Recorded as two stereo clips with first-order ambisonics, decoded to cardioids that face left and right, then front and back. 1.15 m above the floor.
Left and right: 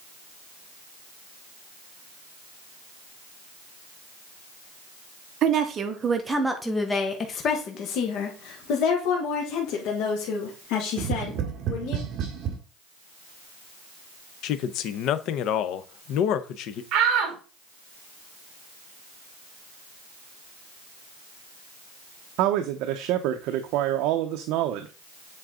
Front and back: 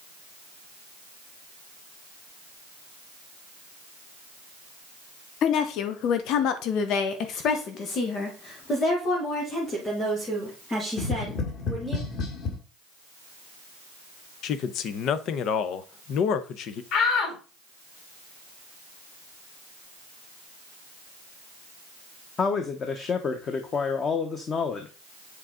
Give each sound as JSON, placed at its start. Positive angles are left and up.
{"t": 5.4, "sound": "a woman speaking", "azimuth_deg": -40, "distance_m": 1.1}
{"t": 11.0, "sound": "tapping", "azimuth_deg": -45, "distance_m": 1.8}
{"t": 14.4, "sound": "a man speaking", "azimuth_deg": 50, "distance_m": 0.7}
{"t": 16.9, "sound": "a shout", "azimuth_deg": -45, "distance_m": 2.0}
{"t": 22.4, "sound": "a man speaking", "azimuth_deg": -65, "distance_m": 0.7}